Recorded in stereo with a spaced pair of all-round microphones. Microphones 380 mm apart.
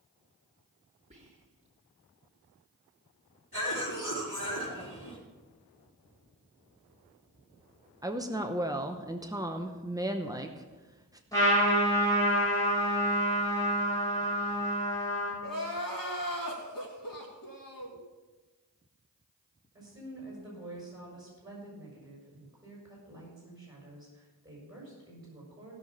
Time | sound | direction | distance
1.1 | whispering | 15° right (ahead or behind) | 1.9 m
3.5 | a cough | 80° left | 3.5 m
8.0 | a woman speaking | 10° right (ahead or behind) | 0.8 m
11.3 | a trumpet | 10° left (ahead or behind) | 7 m
15.4 | crying | 60° left (ahead or behind) | 2.5 m
19.8 | a woman speaking | 10° right (ahead or behind) | 6.5 m